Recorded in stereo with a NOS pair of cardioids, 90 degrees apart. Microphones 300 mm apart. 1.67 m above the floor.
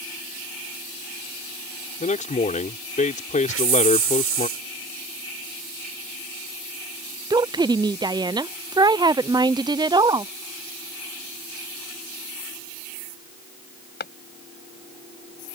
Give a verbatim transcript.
The next morning, Bates placed a letter postmarked... Don't pity me, Diana, for I haven't minded it at all.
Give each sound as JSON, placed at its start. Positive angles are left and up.
{"t": 2.0, "sound": "a man speaking", "azimuth_deg": 25}
{"t": 3.5, "sound": "a hiss", "azimuth_deg": -45}
{"t": 7.3, "sound": "a woman speaking", "azimuth_deg": -15}
{"t": 14.0, "sound": "a clap", "azimuth_deg": 35}